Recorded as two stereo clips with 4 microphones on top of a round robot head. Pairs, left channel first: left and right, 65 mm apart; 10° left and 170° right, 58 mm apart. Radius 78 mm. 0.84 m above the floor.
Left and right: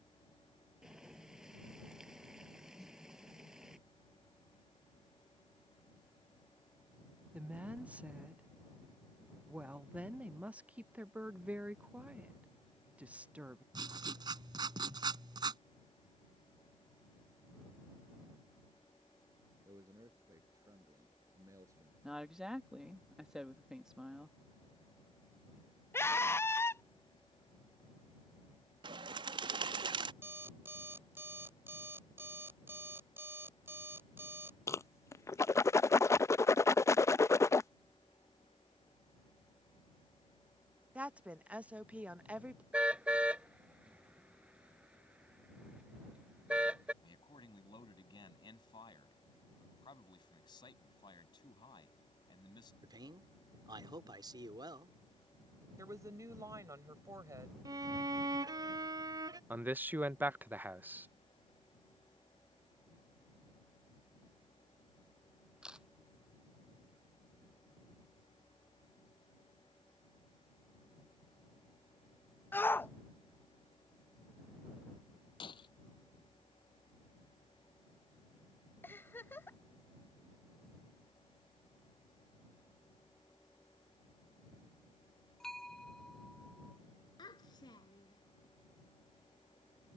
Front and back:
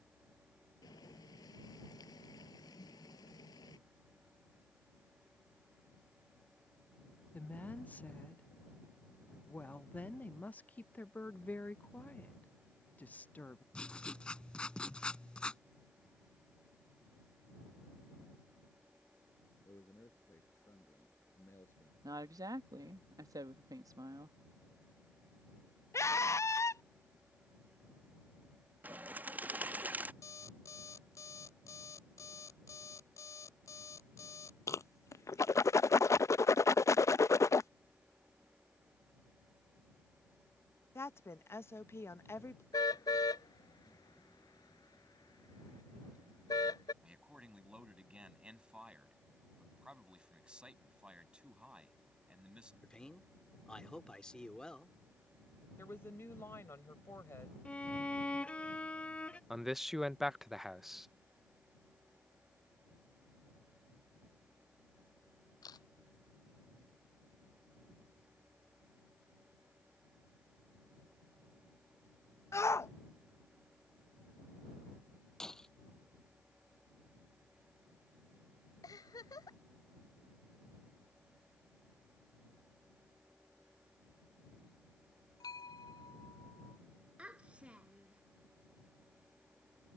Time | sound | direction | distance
0.8 | boiling | 5° right | ?
2.8 | a snare drum | straight ahead | ?
7.3 | a woman speaking | 30° right | ?
13.7 | writing | 65° right | ?
19.6 | a man speaking | 45° right | ?
22.0 | a woman speaking | 170° right | ?
25.9 | a scream | 40° left | ?
28.8 | a bird | 100° right | ?
30.2 | an alarm clock | 30° right | ?
34.7 | a whoosh | 45° left | ?
41.0 | a woman speaking | 20° right | ?
42.7 | a car horn | 15° right | ?
47.0 | a man speaking | 120° left | ?
52.8 | a man speaking | 65° right | ?
55.8 | a woman speaking | 45° right | ?
57.6 | a violin | 60° right | ?
59.5 | a man speaking | 90° right | ?
65.6 | a camera shutter | 10° right | ?
72.5 | a shout | 35° left | ?
75.4 | breaking glass | 95° left | ?
78.8 | a giggle | 30° left | ?
85.4 | a bell | 10° left | ?
87.2 | a child speaking | 120° left | ?